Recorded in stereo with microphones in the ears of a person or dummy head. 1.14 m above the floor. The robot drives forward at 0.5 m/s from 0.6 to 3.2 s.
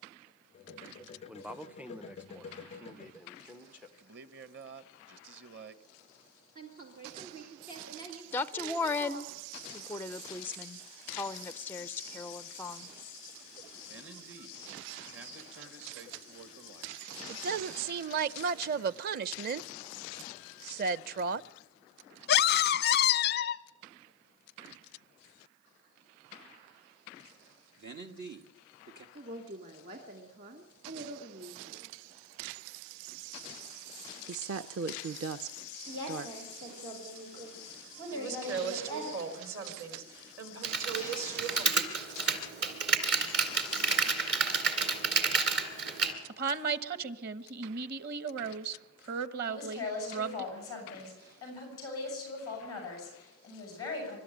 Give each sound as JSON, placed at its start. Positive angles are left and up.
{"t": 1.3, "sound": "a man speaking", "side_deg": -5, "distance_m": 0.8}
{"t": 4.0, "sound": "a man speaking", "side_deg": -60, "distance_m": 1.2}
{"t": 6.5, "sound": "a woman speaking", "side_deg": -40, "distance_m": 2.5}
{"t": 8.3, "sound": "a woman speaking", "side_deg": 15, "distance_m": 0.5}
{"t": 13.8, "sound": "a man speaking", "side_deg": -70, "distance_m": 1.8}
{"t": 17.3, "sound": "a woman speaking", "side_deg": -60, "distance_m": 0.5}
{"t": 22.3, "sound": "a scream", "side_deg": 50, "distance_m": 0.6}
{"t": 27.8, "sound": "a man speaking", "side_deg": -50, "distance_m": 1.5}
{"t": 29.1, "sound": "a woman speaking", "side_deg": -60, "distance_m": 2.5}
{"t": 34.3, "sound": "a woman speaking", "side_deg": -70, "distance_m": 0.6}
{"t": 35.9, "sound": "a woman speaking", "side_deg": -50, "distance_m": 4.5}
{"t": 38.1, "sound": "a woman speaking", "side_deg": -85, "distance_m": 3.0}
{"t": 40.6, "sound": "typing on a keyboard", "side_deg": -65, "distance_m": 2.5}
{"t": 46.3, "sound": "a woman speaking", "side_deg": -60, "distance_m": 1.1}
{"t": 49.5, "sound": "a woman speaking", "side_deg": 25, "distance_m": 9.0}